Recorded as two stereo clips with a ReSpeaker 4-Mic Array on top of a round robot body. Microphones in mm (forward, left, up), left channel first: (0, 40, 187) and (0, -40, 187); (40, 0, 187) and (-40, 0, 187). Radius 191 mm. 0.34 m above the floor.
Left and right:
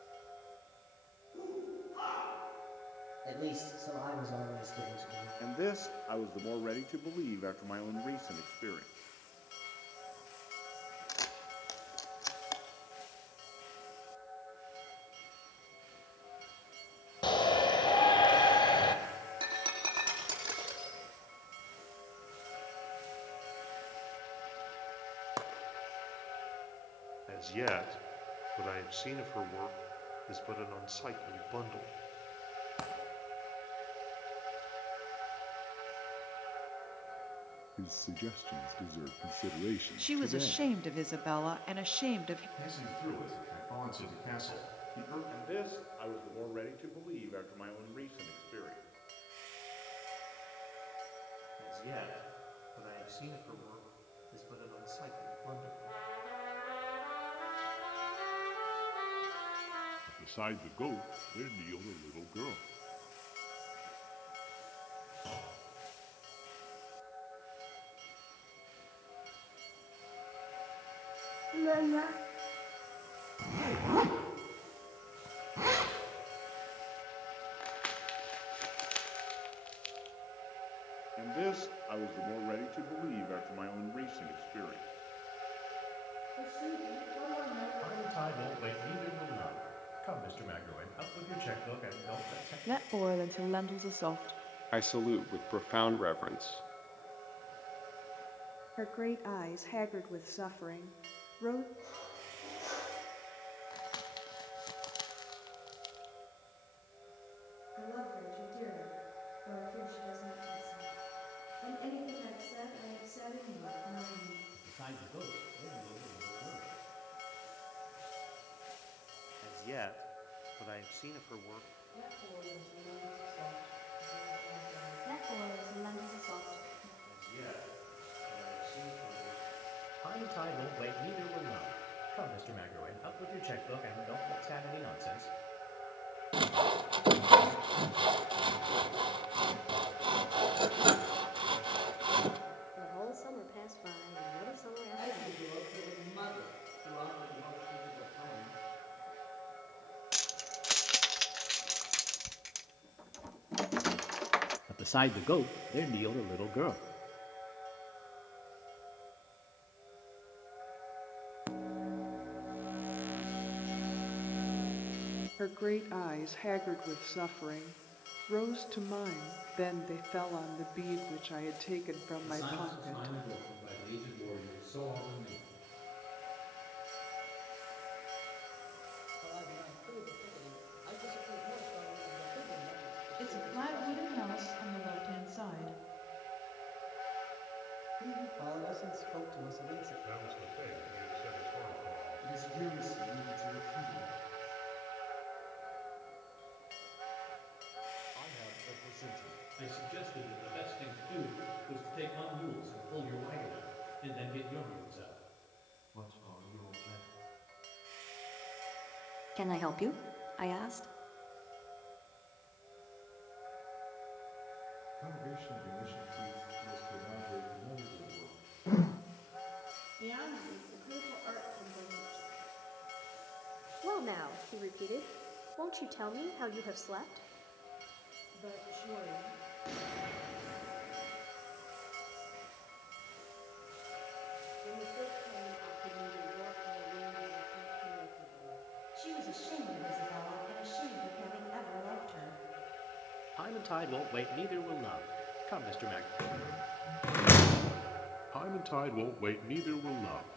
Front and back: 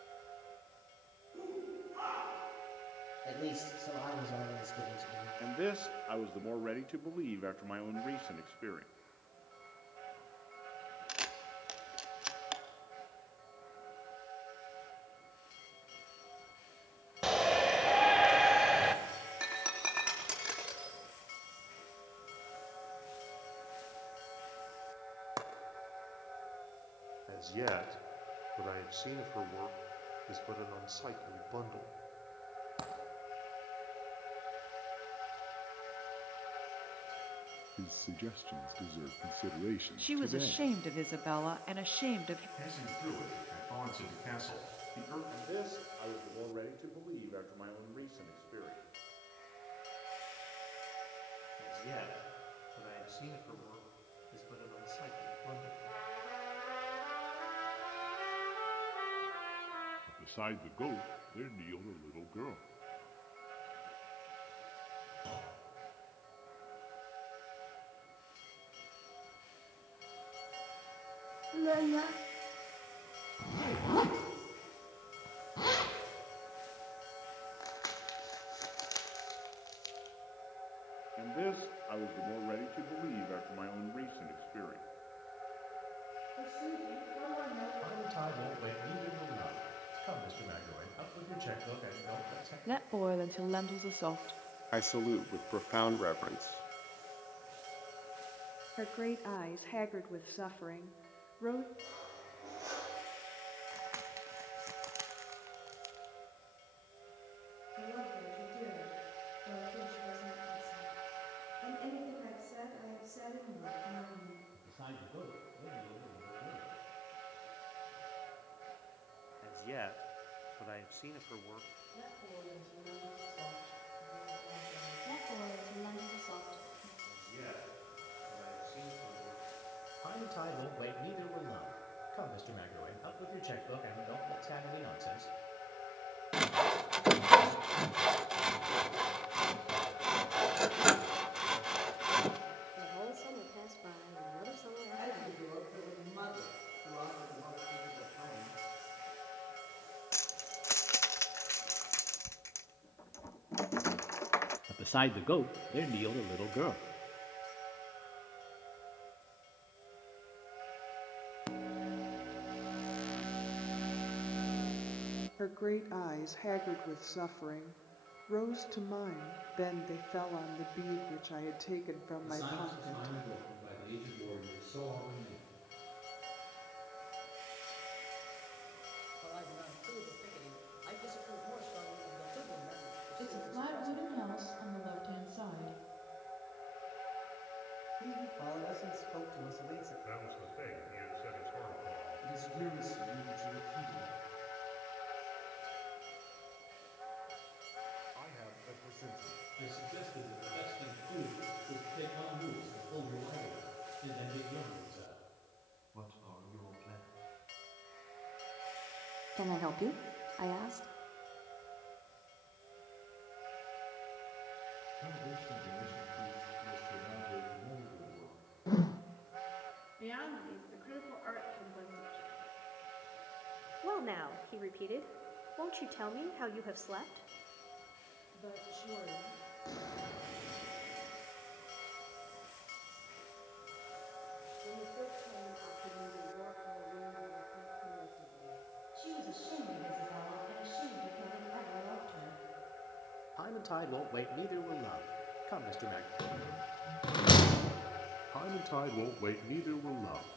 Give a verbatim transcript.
At least, so I was always given to believe. And this I was the more ready to believe after my own recent experience. As yet, what I have seen of her work is but an unsightly bundle. His suggestions deserve consideration. She was today. ashamed of Isabella and ashamed of him. Passing through it at Bonson's Castle, the earth. And this I was the more ready to believe after my own recent experience. As yet, what I have seen of her work is but an unsightly bundle. But beside the goat, there kneeled a little girl. Nana. And this I was the more ready to believe after my own recent experience. But Sleepy, what do I know? High tide won't wake neither will none. Come, Mister McElroy, out with your checkbook and don't let's have... Let boil until lentils are soft. I salute with profound reverence. Her great eyes, haggard with suffering, rose... I love her too dearly, though I fear she does not listen. And anything I've said, I have said in love, not in me. Beside the goat, there kneeled a little girl. As yet, what I have seen of her work... Let boil until lentils are soft. Let boil until lentils are soft. As yet, what I have seen of her work... High tide won't wake neither will none. Come, Mister McElroy, out with your checkbook and don't let's have any nonsense. The whole summer passed by and another summer after that. As usual, it was Mother who offered the most feasible plan. But beside the goat, there kneeled a little girl. Her great eyes, haggard with suffering, rose to mine. Then they fell on the bead which I had taken from my pocket. The silence was finally broken by the aged warrior so often named. While I do not approve of picketing, I disapprove more strongly of the hoodlum methods. It's a flat wooden house on the left-hand side. He who followed us and spoke to us awaits it. That was the thing he had set his heart upon. It is wearisome even to repeat it all. I have a presentiment. I suggested that the best thing to do was to take on mules and pull your wagon out, and then get young ones out. What are your plans? Can I help you? I asked. Foundation of the mission priest was to inaugurate the medical work. Beyond these, the critical art component. Well now, he repeated, won't you tell me how you have slept? But surely... When the fit came up, could neither walk nor read nor think connectedly. She was ashamed of Isabella and ashamed of having ever loved her. Time and tide won't wait, neither will none. Come, Mister McElroy. Time and tide won't wait, neither will none.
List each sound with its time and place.
1.3 s a shout: 125° left, 6 m
3.2 s a man speaking: 55° right, 3.5 m
5.4 s a man speaking: 110° left, 1.0 m
11.1 s a camera shutter: 105° left, 1.5 m
17.2 s a shout: 95° left, 2.5 m
19.4 s breaking glass: 100° right, 5 m
25.4 s chopping: 135° right, 0.9 m
27.3 s a man speaking: 175° left, 1.6 m
32.8 s a dropped coin: 170° right, 1.7 m
37.8 s a man speaking: 130° left, 0.9 m
40.0 s a woman speaking: 145° right, 0.9 m
42.6 s a man speaking: 75° left, 4.5 m
45.3 s a man speaking: 160° left, 2.5 m
51.6 s a man speaking: 40° right, 5.5 m
55.9 s a trumpet: 65° left, 6 m
60.1 s a man speaking: 40° left, 1.0 m
65.2 s a clunk: straight behind, 3 m
71.5 s a child speaking: 140° right, 0.8 m
73.4 s a zipper: 35° right, 2 m
77.6 s crumpling: 20° left, 1.9 m
81.2 s a man speaking: 15° right, 1.5 m
86.4 s a woman speaking: 45° left, 8.5 m
87.8 s a man speaking: 150° left, 3.5 m
92.7 s a woman speaking: 130° right, 0.9 m
94.7 s a man speaking: 30° left, 0.9 m
98.8 s a woman speaking: 55° left, 1.6 m
101.7 s cutlery clinking: 140° left, 8 m
103.7 s crumpling: 125° left, 0.8 m
107.8 s a woman speaking: 135° left, 9.5 m
114.5 s a man speaking: straight behind, 3 m
119.4 s a man speaking: 45° left, 1.2 m
121.9 s a woman speaking: 70° left, 9.5 m
125.0 s a woman speaking: 25° right, 4.5 m
127.0 s a man speaking: 130° left, 9.5 m
130.0 s a man speaking: 35° left, 2.5 m
136.3 s sawing: 95° right, 0.7 m
142.8 s a woman speaking: 145° left, 2 m
144.9 s a man speaking: 125° left, 6.5 m
150.1 s keys jangling: 5° right, 0.6 m
154.7 s a man speaking: 50° left, 1.0 m
161.5 s a microwave: 55° right, 0.7 m
165.4 s a woman speaking: 20° left, 1.6 m
172.2 s a man speaking: 140° left, 10 m
179.2 s a man speaking: 85° right, 3.5 m
183.2 s a woman speaking: 175° right, 3.5 m
188.0 s a man speaking: 50° right, 4 m
190.0 s a man speaking: 60° right, 7 m
192.2 s a man speaking: 45° left, 8 m
198.2 s a man speaking: 120° left, 2.5 m
199.6 s a man speaking: 165° left, 10 m
205.9 s a man speaking: 110° left, 6.5 m
209.4 s a woman speaking: 175° left, 1.5 m
215.0 s a man speaking: 175° right, 9 m
218.7 s a whoosh: 40° left, 0.6 m
220.0 s a woman speaking: 70° right, 6 m
223.8 s a woman speaking: 125° right, 1.7 m
228.3 s a woman speaking: 35° right, 3 m
229.7 s an explosion: 5° left, 1.3 m
234.6 s a woman speaking: 140° right, 2.5 m
238.9 s a woman speaking: straight behind, 4.5 m
243.4 s a man speaking: 20° left, 1.9 m
246.2 s a rattle: 25° left, 1.3 m
248.3 s a man speaking: 20° left, 1.6 m